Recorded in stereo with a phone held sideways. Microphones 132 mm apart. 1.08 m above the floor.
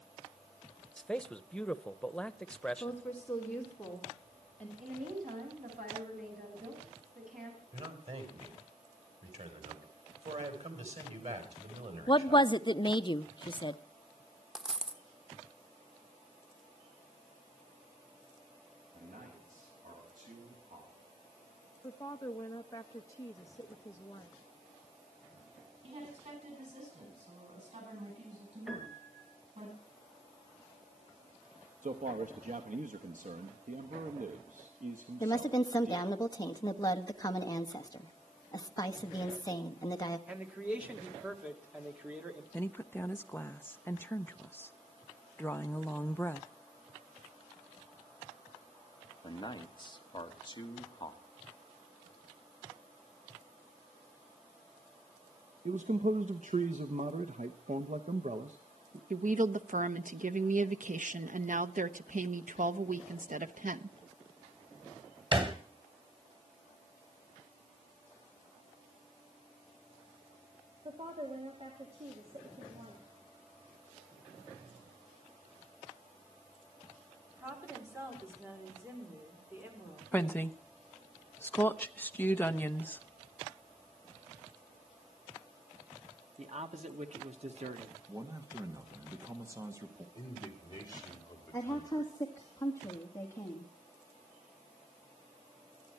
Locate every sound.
1.0 s a man speaking: 5° left (ahead or behind), 0.8 m
2.8 s a woman speaking: 10° left (ahead or behind), 3 m
4.8 s a woman speaking: 80° right, 7.5 m
7.7 s a man speaking: 60° right (ahead or behind), 4 m
12.1 s a woman speaking: 35° left (ahead or behind), 0.6 m
14.6 s a dropped coin: 5° right (ahead or behind), 0.8 m
18.9 s a man speaking: 75° right (ahead or behind), 6 m
21.8 s a woman speaking: 25° left (ahead or behind), 1.0 m
25.8 s a woman speaking: 55° right (ahead or behind), 9.5 m
28.7 s a piano: 5° right (ahead or behind), 4 m
31.8 s a man speaking: 75° right (ahead or behind), 1.0 m
35.2 s a woman speaking: 30° left (ahead or behind), 1.2 m
40.3 s a man speaking: 10° right (ahead or behind), 2 m
42.5 s a woman speaking: 15° left (ahead or behind), 0.6 m
49.2 s a man speaking: 35° left (ahead or behind), 1.5 m
55.6 s a man speaking: 60° right (ahead or behind), 1.0 m
59.1 s a woman speaking: 75° right (ahead or behind), 0.8 m
65.3 s a thud: 40° right (ahead or behind), 1.8 m
70.8 s a woman speaking: 50° right (ahead or behind), 2.5 m
77.3 s a woman speaking: 15° right (ahead or behind), 4.5 m
80.1 s a woman speaking: 15° left (ahead or behind), 0.9 m
86.4 s a man speaking: 55° right (ahead or behind), 1.4 m
88.1 s a man speaking: 25° right (ahead or behind), 1.5 m
90.2 s a man speaking: 30° left (ahead or behind), 4.5 m
91.5 s a woman speaking: 25° left (ahead or behind), 2.0 m